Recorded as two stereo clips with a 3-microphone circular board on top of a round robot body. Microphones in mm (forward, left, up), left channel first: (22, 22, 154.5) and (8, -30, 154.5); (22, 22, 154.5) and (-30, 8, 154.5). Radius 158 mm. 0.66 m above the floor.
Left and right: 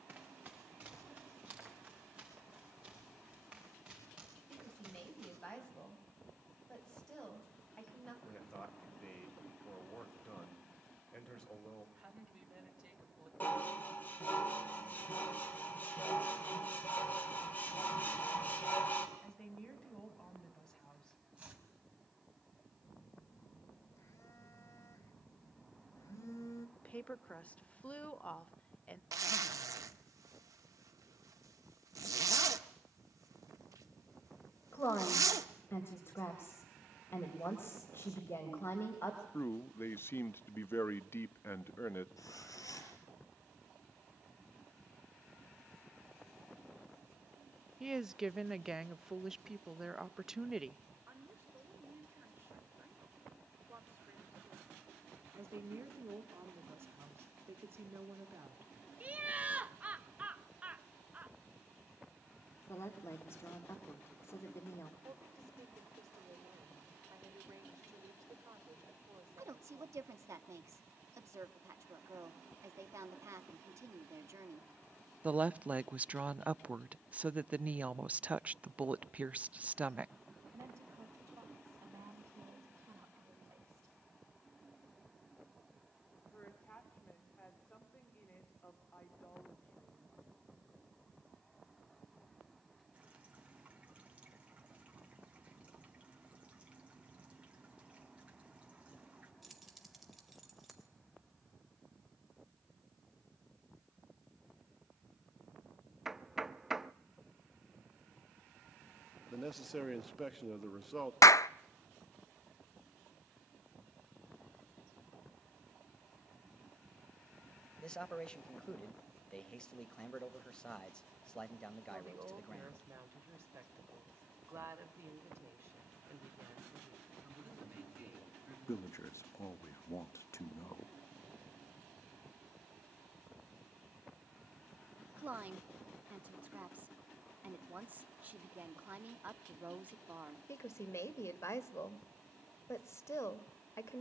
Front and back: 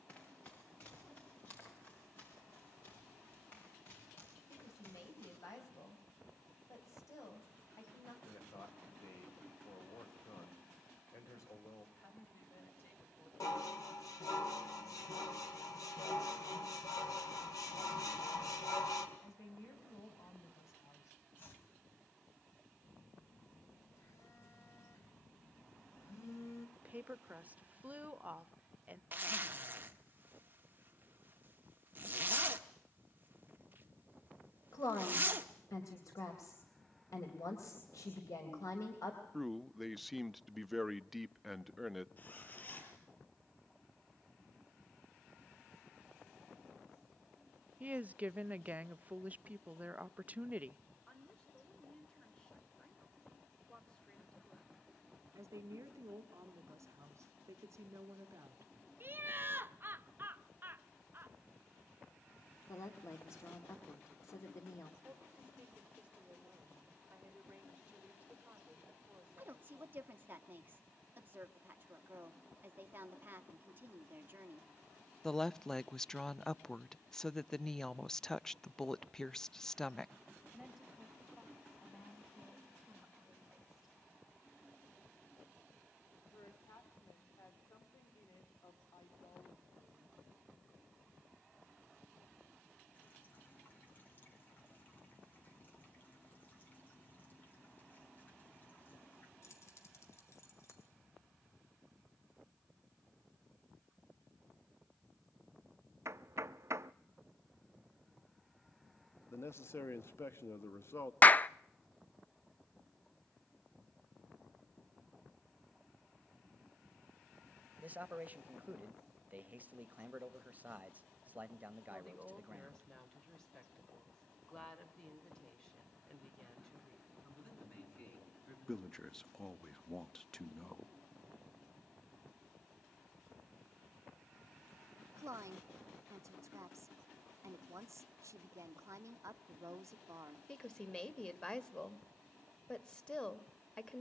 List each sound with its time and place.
0.1 s running footsteps: 45° right, 8 m; by 5.3 s 30° right, 15 m
4.5 s a woman speaking: straight ahead, 6.5 m
8.2 s a man speaking: straight ahead, 4.5 m
11.9 s a woman speaking: 30° right, 5.5 m
13.4 s dishes clattering: 15° left, 3.5 m
19.2 s a woman speaking: 5° right, 5 m
21.4 s chopping: 35° right, 4 m
22.8 s a phone buzzing: 45° left, 1.6 m
26.8 s a woman speaking: 135° left, 0.9 m
29.1 s a zipper: 110° right, 1.3 m
34.7 s a woman speaking: 30° left, 3.5 m
39.3 s a man speaking: 105° left, 0.7 m
42.2 s a zipper: 70° left, 4.5 m
47.8 s a woman speaking: 175° right, 0.6 m
51.1 s a woman speaking: 60° right, 3 m
55.4 s a woman speaking: 145° right, 2 m
59.0 s laughter: 150° right, 0.7 m
62.7 s a woman speaking: 40° left, 2.0 m
65.0 s a woman speaking: 95° right, 3.5 m
69.4 s a woman speaking: 115° right, 2 m
75.2 s a woman speaking: 60° right, 0.6 m
80.5 s a woman speaking: 65° right, 4 m
86.3 s a woman speaking: 10° left, 3 m
92.9 s dripping: 40° right, 3.5 m
99.4 s keys jangling: 15° right, 3 m
106.0 s knocking: 175° left, 0.6 m
109.3 s a man speaking: 15° right, 1.2 m
111.2 s a clap: 75° left, 0.5 m
117.8 s a man speaking: 145° left, 1.1 m
121.9 s a woman speaking: 60° right, 3 m
127.2 s a man speaking: 45° right, 9 m
128.7 s a man speaking: 95° left, 0.8 m
135.2 s a woman speaking: 160° right, 0.9 m
140.5 s a woman speaking: 85° left, 1.6 m